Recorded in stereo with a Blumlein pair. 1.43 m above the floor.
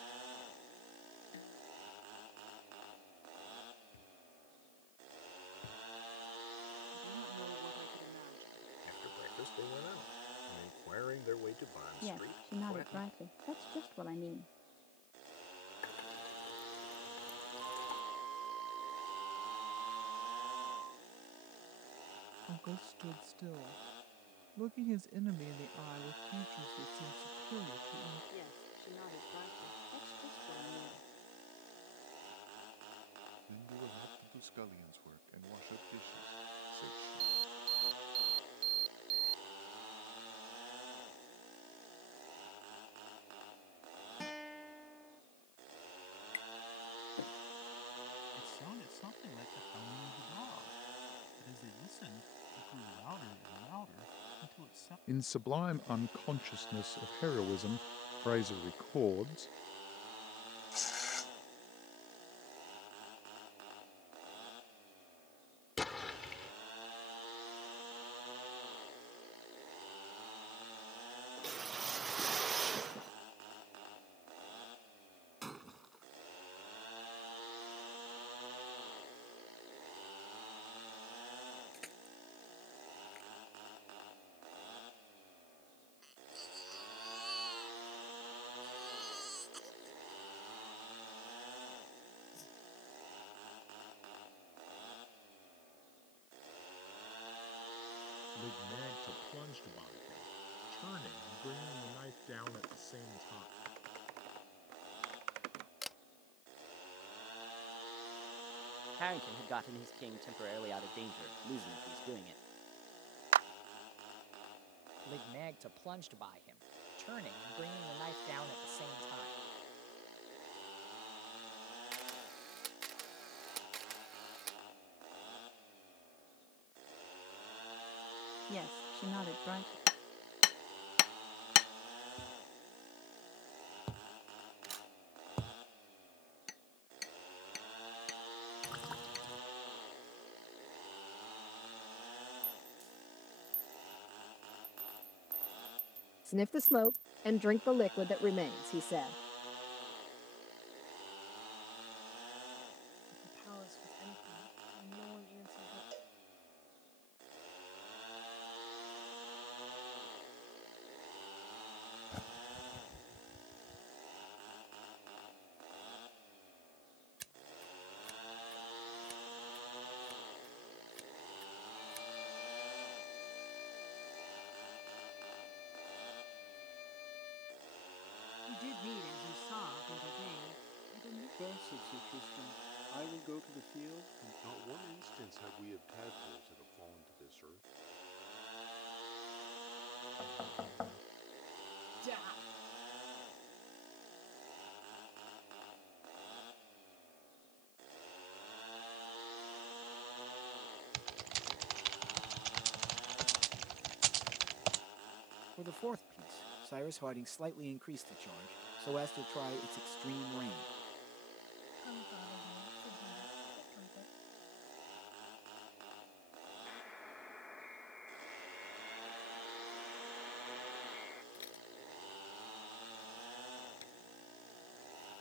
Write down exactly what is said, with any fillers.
After breakfast, they went out, inquiring their way to Bond yes, Street. Yes, she nodded brightly. That's just what I mean. Uncle stood still, looking his enemy in the eye with features that seemed superior to him. Yes, she nodded brightly. That's just what I mean. Then you will have to do scullion's work and wash up dishes, said she. It sounded something like the howling of a dog, but as they listened, it grew louder and louder until it sounded. In sublime unconsciousness of heroism, Fraser records, Lignagta plunged upon him, turning and bringing the knife down at the same time. Harrington had gotten his king temporarily out of danger, losing if he was doing it. Lignagta plunged by him, turning and bringing the knife down at the same time. Yes, she nodded brightly. Sniff the smoke and drink the liquid that remains, he said. The palace was empty, and no one answered her. You did meet, as you saw, Peter Dane. Well, said Sir Tristram, I will go to the field. Not one instance have we of tadpoles that have fallen to this earth. Die! For the fourth piece, Cyrus Harding slightly increased the charge, so as to try its extreme range. Come, Father, sit down. Get comfort.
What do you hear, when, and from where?
1.3 s a snare drum: 65° left
3.9 s a thud: 55° left
6.9 s a woman speaking: 70° right
8.8 s a man speaking: 60° left
12.0 s a woman speaking: 15° left
15.8 s a running tap: 55° left
17.6 s a flute: 20° right
22.5 s a woman speaking: 40° right
28.3 s a woman speaking: 50° left
33.5 s a man speaking: 70° right
37.2 s an alarm: 35° right
44.2 s a guitar: straight ahead
46.3 s tapping: 65° left
48.4 s a man speaking: 35° left
55.1 s a man speaking: 25° left
60.7 s tearing paper: 20° left
65.8 s an explosion: 15° left
71.4 s a whoosh: 15° right
75.4 s breaking glass: 10° right
81.7 s crushing: 5° left
86.0 s a baby crying: 5° right
92.3 s a whoosh: 20° left
98.3 s a man speaking: 15° left
102.5 s typing on a keyboard: 40° right
105.8 s a camera shutter: 5° left
109.0 s a man speaking: 20° right
113.3 s a clap: 60° right
115.0 s a man speaking: 35° right
121.9 s a camera shutter: 25° right
128.5 s a woman speaking: 15° left
129.9 s hammering: 40° left
132.2 s a thud: 10° right
134.6 s a camera shutter: 20° right
136.5 s hammering: 15° left
138.6 s a splash: 15° left
142.4 s a rattle: 15° right
146.2 s a woman speaking: 10° left
153.1 s a woman speaking: 15° left
155.9 s a cowbell: 40° right
162.1 s a bird: 15° left
167.2 s scissors: 20° right
171.8 s a violin: 40° left
178.5 s a woman speaking: 20° left
181.4 s a man speaking: 15° left
184.4 s a man speaking: 10° right
190.2 s knocking: 20° left
192.0 s a woman speaking: 50° right
200.9 s typing on a keyboard: 35° right
205.6 s a man speaking: 10° right
211.8 s a woman speaking: 50° left
216.7 s a buzzer: 10° left
221.3 s dishes clattering: 60° left